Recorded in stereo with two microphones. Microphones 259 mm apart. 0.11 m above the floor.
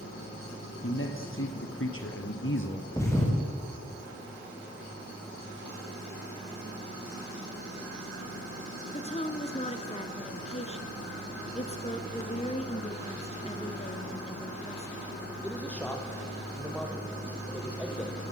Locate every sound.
0.8 s a man speaking: 50° left (ahead or behind), 3.5 m; by 2.8 s 45° left (ahead or behind), 2.5 m
2.9 s a thud: 10° left (ahead or behind), 5.5 m
8.9 s a woman speaking: 25° left (ahead or behind), 1.4 m
15.4 s a man speaking: 5° left (ahead or behind), 4 m